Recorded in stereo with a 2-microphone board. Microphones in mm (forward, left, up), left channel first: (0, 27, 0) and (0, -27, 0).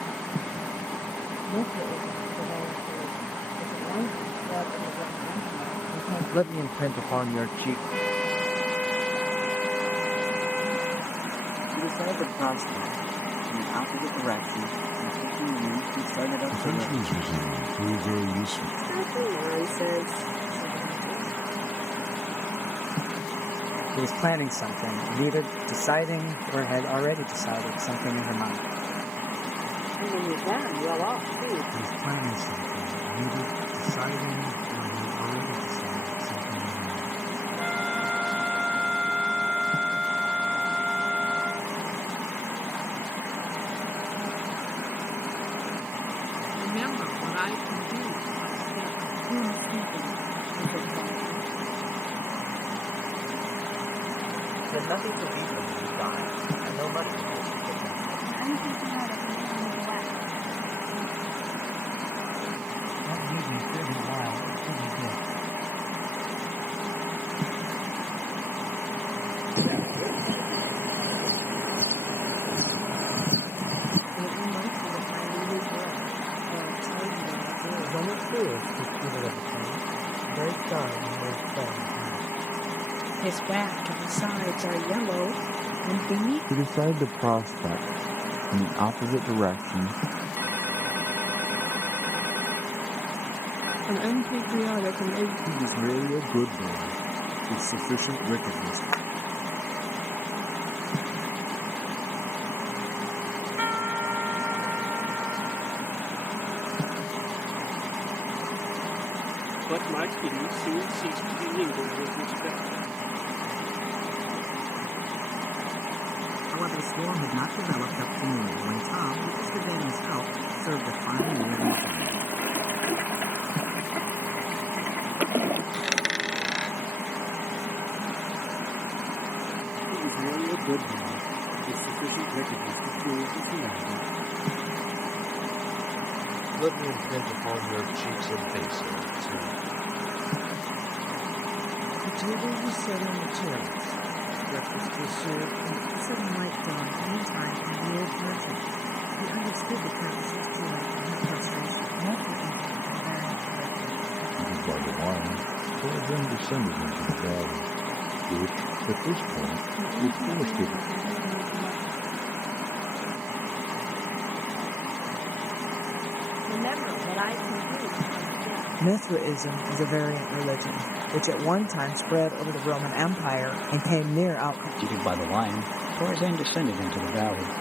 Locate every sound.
1.5 s a woman speaking: 65° left (ahead or behind)
6.3 s a man speaking: 40° left (ahead or behind)
7.9 s a trumpet: 20° left (ahead or behind)
11.8 s a man speaking: 65° left (ahead or behind)
16.5 s a man speaking: 5° left (ahead or behind)
18.8 s a woman speaking: 70° right (ahead or behind)
24.0 s a man speaking: 75° left (ahead or behind)
30.0 s a woman speaking: 35° left (ahead or behind)
31.7 s a man speaking: 75° right (ahead or behind)
37.6 s a flute: 10° right (ahead or behind)
46.6 s a woman speaking: 15° left (ahead or behind)
49.3 s a woman speaking: 40° right (ahead or behind)
54.7 s a man speaking: 55° right (ahead or behind)
58.3 s a woman speaking: 35° right (ahead or behind)
63.0 s a man speaking: 40° left (ahead or behind)
69.6 s a bird: 50° right (ahead or behind)
74.1 s a woman speaking: 60° left (ahead or behind)
77.8 s a man speaking: 50° right (ahead or behind)
83.2 s a woman speaking: 5° right (ahead or behind)
86.5 s a man speaking: 65° right (ahead or behind)
90.4 s a ringtone: 40° right (ahead or behind)
93.9 s a woman speaking: 30° left (ahead or behind)
95.5 s a man speaking: 55° left (ahead or behind)
98.9 s a clap: 80° left
103.2 s a trumpet: 40° right (ahead or behind)
109.7 s a man speaking: 10° right (ahead or behind)
116.5 s a man speaking: 65° right (ahead or behind)
121.2 s a toilet flushing: 40° right (ahead or behind)
125.7 s a dropped coin: 15° right (ahead or behind)
129.9 s a man speaking: 55° right (ahead or behind)
136.6 s a man speaking: 10° right (ahead or behind)
142.1 s a woman speaking: 10° left (ahead or behind)
145.9 s a woman speaking: 55° left (ahead or behind)
152.0 s a woman speaking: 40° right (ahead or behind)
154.4 s a man speaking: 20° right (ahead or behind)
159.8 s a woman speaking: 20° right (ahead or behind)
166.5 s a woman speaking: 35° right (ahead or behind)
168.8 s a woman speaking: 55° left (ahead or behind)
174.8 s a man speaking: 20° left (ahead or behind)